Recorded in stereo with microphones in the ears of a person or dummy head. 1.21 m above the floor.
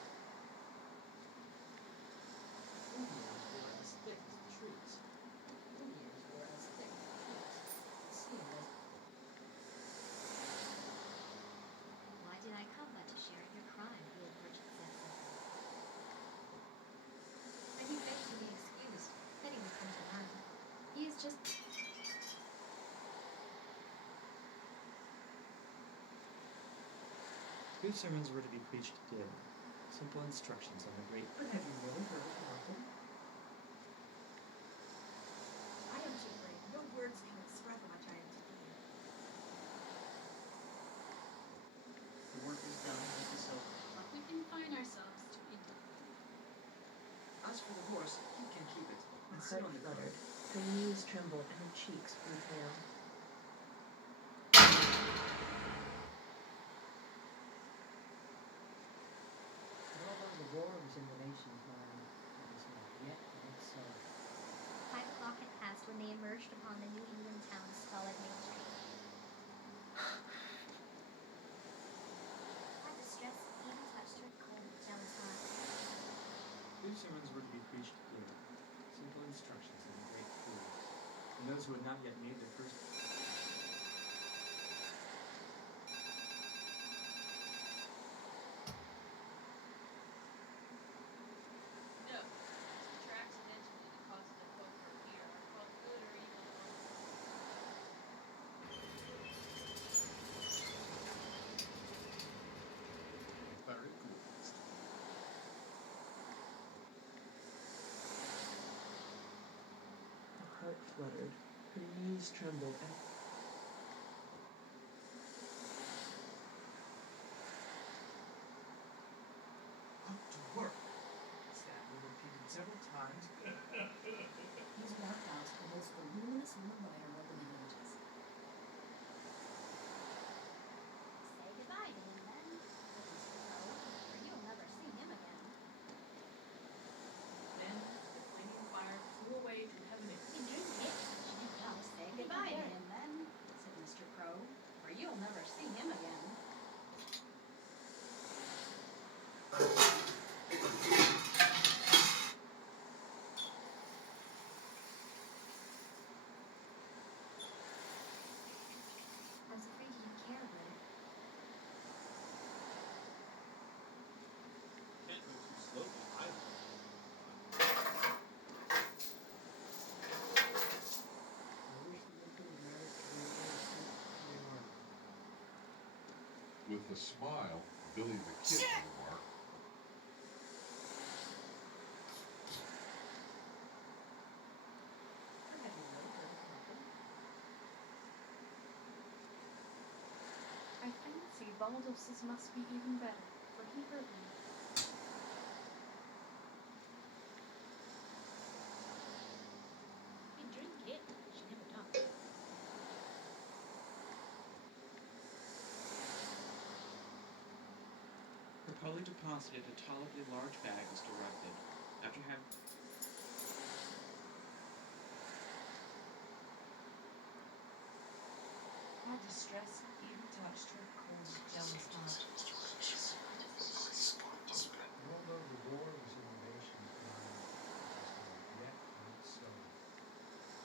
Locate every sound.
2.7 s a man speaking: 35° left (ahead or behind), 1.4 m
5.6 s a man speaking: 25° left (ahead or behind), 0.9 m
7.7 s a dropped coin: 65° right (ahead or behind), 1.1 m
12.2 s a woman speaking: 15° left (ahead or behind), 0.5 m
17.8 s a woman speaking: 60° right (ahead or behind), 1.1 m
21.4 s dishes clattering: 60° left (ahead or behind), 1.1 m
27.8 s a man speaking: 70° right (ahead or behind), 0.6 m
31.4 s a woman speaking: 65° left (ahead or behind), 1.2 m
35.9 s a woman speaking: 60° left (ahead or behind), 1.8 m
42.3 s a man speaking: centre (ahead or behind), 1.2 m
44.1 s a woman speaking: 20° left (ahead or behind), 0.8 m
47.4 s a man speaking: 60° left (ahead or behind), 0.8 m
49.3 s a woman speaking: 15° right (ahead or behind), 0.6 m
54.5 s a door slam: 10° right (ahead or behind), 1.6 m
59.9 s a man speaking: 15° right (ahead or behind), 0.8 m
64.9 s a woman speaking: 5° right (ahead or behind), 0.7 m
69.9 s breathing: 10° left (ahead or behind), 1.1 m
72.8 s a woman speaking: 65° left (ahead or behind), 1.3 m
76.8 s a man speaking: 65° left (ahead or behind), 0.9 m
82.9 s a ringtone: 75° right (ahead or behind), 0.7 m
88.7 s a thud: 5° right (ahead or behind), 1.8 m
92.0 s a woman speaking: 5° right (ahead or behind), 1.7 m
98.6 s a squeak: 35° left (ahead or behind), 0.8 m
103.7 s a man speaking: 75° left (ahead or behind), 0.6 m
110.4 s a woman speaking: 20° right (ahead or behind), 0.5 m
120.0 s a man speaking: 15° right (ahead or behind), 1.1 m
123.4 s laughter: 10° right (ahead or behind), 1.0 m
124.8 s a woman speaking: 15° right (ahead or behind), 1.4 m
131.2 s a woman speaking: 15° left (ahead or behind), 0.6 m
137.6 s a woman speaking: 55° left (ahead or behind), 1.6 m
140.3 s a woman speaking: 5° left (ahead or behind), 1.6 m
141.8 s a woman speaking: 10° right (ahead or behind), 1.2 m
146.9 s a camera shutter: 45° left (ahead or behind), 0.7 m
149.5 s dishes clattering: 55° right (ahead or behind), 0.5 m
153.4 s a running tap: 50° left (ahead or behind), 0.9 m
159.5 s a woman speaking: 65° left (ahead or behind), 1.1 m
164.9 s a man speaking: 25° right (ahead or behind), 0.5 m
167.5 s a rattle: 35° left (ahead or behind), 0.8 m
171.7 s a man speaking: 50° left (ahead or behind), 0.5 m
176.7 s a man speaking: 30° left (ahead or behind), 1.0 m
178.4 s a shout: 80° right, 0.9 m
182.1 s writing: 50° left (ahead or behind), 1.1 m
185.5 s a woman speaking: 85° left, 1.0 m
190.8 s a woman speaking: centre (ahead or behind), 1.0 m
194.8 s a clap: 60° left (ahead or behind), 1.7 m
200.3 s a woman speaking: centre (ahead or behind), 0.7 m
201.9 s a cowbell: 55° right (ahead or behind), 0.6 m
208.7 s a woman speaking: 40° right (ahead or behind), 0.9 m
212.5 s keys jangling: 85° left, 1.1 m
219.0 s a woman speaking: 40° left (ahead or behind), 1.1 m
221.2 s whispering: 65° left (ahead or behind), 0.7 m
225.0 s a man speaking: 70° left (ahead or behind), 1.0 m